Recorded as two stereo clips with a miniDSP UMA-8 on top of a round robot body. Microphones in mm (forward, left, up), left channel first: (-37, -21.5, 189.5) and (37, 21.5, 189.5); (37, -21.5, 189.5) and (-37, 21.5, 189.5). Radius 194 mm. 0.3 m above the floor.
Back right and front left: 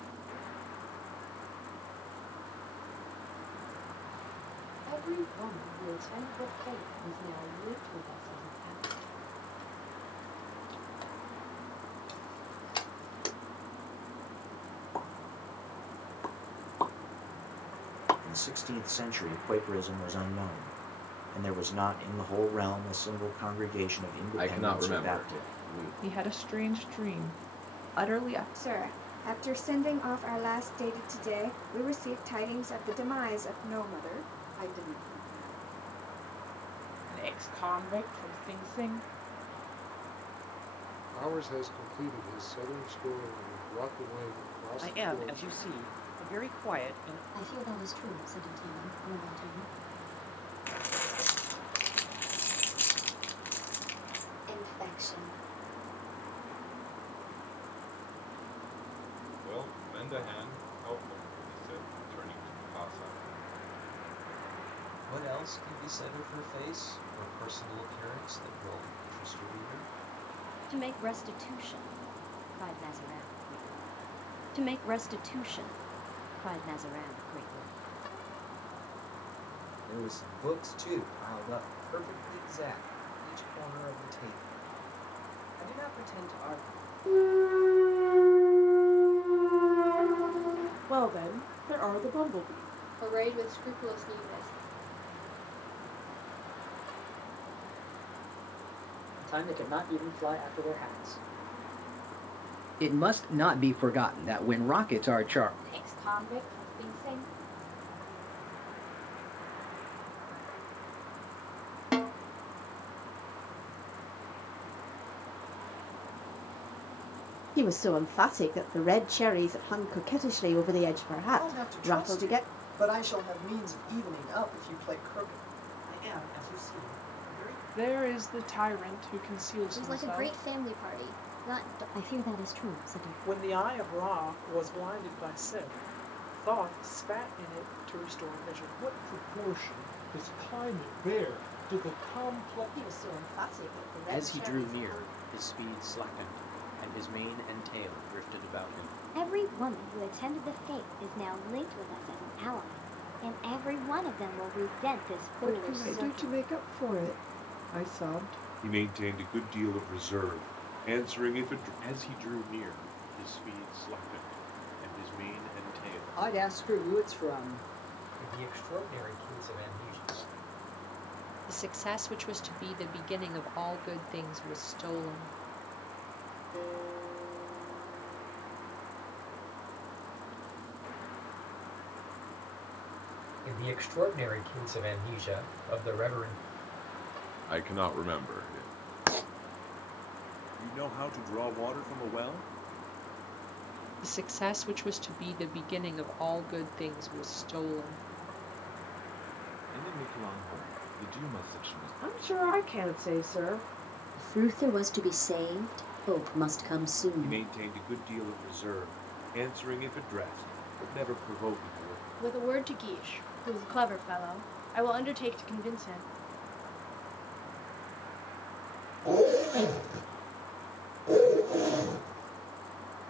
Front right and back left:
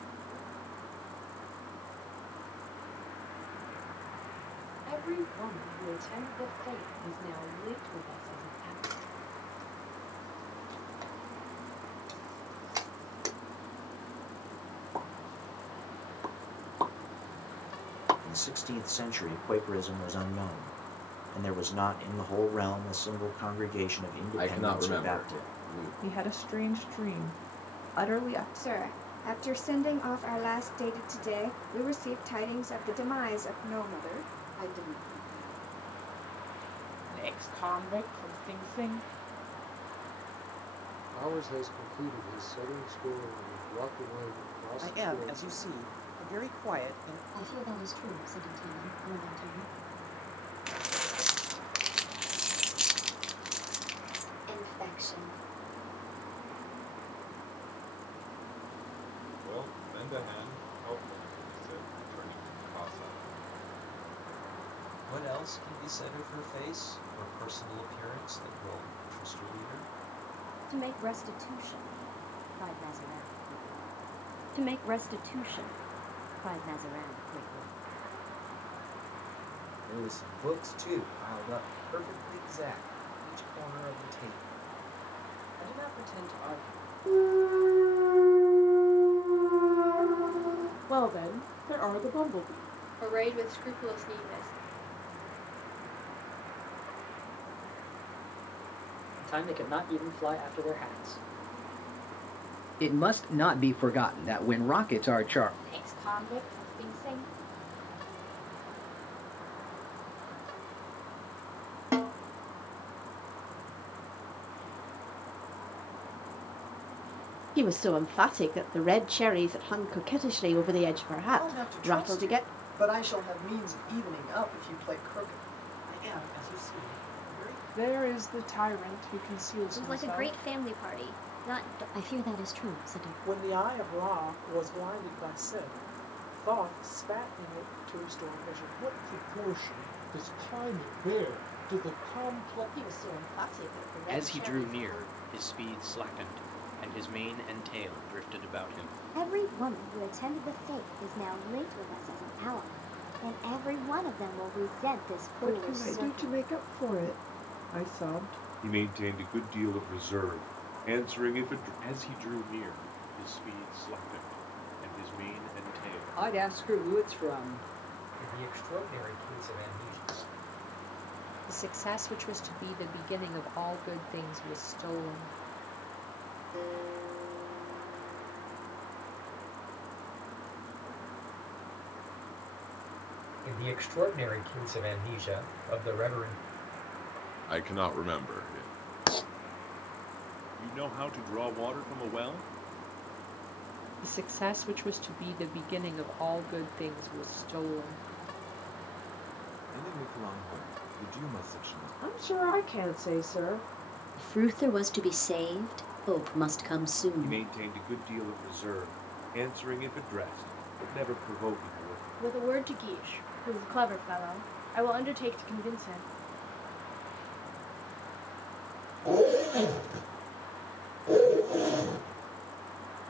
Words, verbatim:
Every woman who attended the faith has now lived with us in the past. In the sixteenth century, Quakerism was unknown, and there was not in the whole realm a single congregation of Independents or Baptists. He had a strange dream, utterly... Sir, after sending off our last dated today, we received tidings of the demise of no mother. I didn't think that. An ex-convict from Sing Sing. Powers has completed his southern school and has walked away across I am, as you see, a very quiet and... I fear that is true, Seventeen, Normanton. Infection. Well, lend a hand, help them, he said, turning to Casa. What else can be said of her face or personal appearance that will interest your reader? To make restitution, cried Mazarin quickly. To make restitution, cried Mazarin quickly. There were some books, too, piled up perfectly exact on each corner of the table. I do not pretend to argue. Well then, there are the bumblebees. Arrayed with scrupulous neatness. Time they could not even fly after their hats. It must not be forgotten that when rockets are charged... Ex-convict from Sing Sing. He was so emphatic that the red cherries that hung coquettishly over the edge of her hat rattled again. But I shall have means of evening up if you play crooked. I am, as you see, very... There is the tyrant who conceals himself. It was like a great family party. Not... I fear that is true, Sadiq. When the eye of Ra was blinded by sin, thought spat in it to restore vision. What proportion does climate bear to the complex... He was so emphatic that the red As he drew near, his speed slackened, and his mane and tail drifted about him. Every woman who attended the faith is now linked with us as an ally, and every one of them will resent this foolish What can I do to make up for it? I sobbed. He maintained a good deal of reserve, answering if it, as he drew near, his speed slackened, and his mane and tail. I'd ask her who it's from. The extraordinary case of amnesia. The success which was to be the beginning of all good things was stolen. In the extraordinary case of amnesia of the Reverend... I cannot remember it. You know how to draw water from a well? The success which was to be the beginning of all good things was stolen. In the Miquelon, the Duma section was... I'm sure I can't say, sir. The fruit there was to be saved, hope must come soon. He maintained a good deal of reserve, answering if addressed, but never provoking a word. With a word to Guiche, who is a clever fellow, I will undertake to convince him.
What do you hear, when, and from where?
4.9 s a woman speaking: 60° left, 2.5 m
8.8 s a camera shutter: 170° right, 1.3 m
14.9 s a pop: 170° left, 1.0 m
18.2 s a man speaking: 5° right, 1.6 m
24.4 s a man speaking: 25° right, 1.5 m
26.0 s a woman speaking: 40° right, 1.5 m
28.6 s a woman speaking: straight ahead, 1.5 m
33.6 s a woman speaking: 90° left, 2.5 m
37.1 s a woman speaking: 95° left, 1.6 m
41.1 s a man speaking: 120° left, 1.3 m
44.8 s a man speaking: 145° left, 1.1 m
47.3 s a woman speaking: 170° left, 2.5 m
50.7 s keys jangling: 140° right, 0.8 m
54.5 s a woman speaking: 85° left, 3 m
59.5 s a man speaking: 105° left, 2 m
65.1 s a man speaking: 10° left, 2.5 m
70.7 s a woman speaking: 125° left, 1.4 m
74.5 s a woman speaking: 110° left, 1.0 m
79.9 s a man speaking: 170° right, 1.8 m
85.6 s a man speaking: 165° left, 2.5 m
87.1 s a clunk: 130° left, 1.1 m
90.9 s a woman speaking: 10° right, 1.2 m
93.0 s a woman speaking: 65° left, 2.5 m
99.2 s a man speaking: 50° left, 1.9 m
102.8 s a man speaking: straight ahead, 0.9 m
105.6 s a woman speaking: 65° left, 2 m
111.9 s a snare drum: 110° left, 1.7 m
117.6 s a woman speaking: 145° right, 1.0 m
121.4 s a woman speaking: 80° left, 2.5 m
125.9 s a man speaking: 90° left, 3 m
127.8 s a woman speaking: 45° right, 1.5 m
129.8 s a woman speaking: 35° left, 1.1 m
131.9 s a woman speaking: 125° right, 1.2 m
133.2 s a woman speaking: 125° left, 2 m
138.8 s a man speaking: 150° left, 1.5 m
142.8 s a woman speaking: 15° right, 2 m
144.1 s a man speaking: 135° right, 1.0 m
149.2 s a woman speaking: 100° left, 1.2 m
155.4 s a woman speaking: 45° right, 1.5 m
158.6 s a man speaking: 105° left, 1.6 m
161.8 s a man speaking: 85° right, 1.1 m
166.2 s a woman speaking: 150° right, 1.7 m
168.2 s a man speaking: 90° left, 3 m
170.1 s writing: 175° right, 1.2 m
171.5 s a woman speaking: 50° right, 1.0 m
176.5 s a guitar: 90° left, 2.5 m
183.4 s a man speaking: 90° left, 3 m
187.5 s a man speaking: 70° left, 0.9 m
189.1 s writing: 35° right, 0.6 m
190.6 s a man speaking: 145° right, 0.9 m
194.0 s a woman speaking: 115° left, 0.9 m
199.7 s a man speaking: 95° left, 1.2 m
202.0 s a woman speaking: 35° right, 1.2 m
204.2 s a woman speaking: 55° left, 1.3 m
207.2 s a man speaking: 90° left, 1.3 m
212.2 s a woman speaking: 145° left, 1.4 m
219.1 s a zipper: 85° left, 1.7 m